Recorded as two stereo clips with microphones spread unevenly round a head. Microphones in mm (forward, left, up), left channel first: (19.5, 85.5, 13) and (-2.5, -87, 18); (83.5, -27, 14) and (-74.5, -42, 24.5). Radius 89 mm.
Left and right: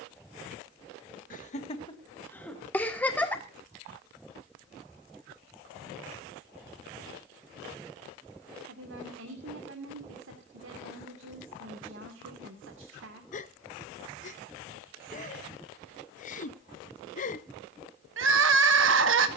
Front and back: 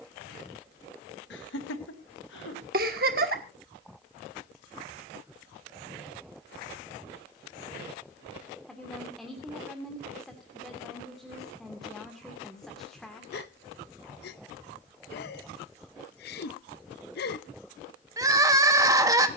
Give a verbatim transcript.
Have you learned anything at Redmond except dead languages and geometry and such trash?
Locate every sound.
1.3 s laughter: 40° left, 1.5 m; by 2.6 s 5° right, 2.0 m
2.7 s a giggle: 165° left, 1.6 m
8.7 s a woman speaking: 80° right, 2.5 m
13.3 s a gasp: 35° left, 0.8 m
18.2 s crying: 110° right, 1.5 m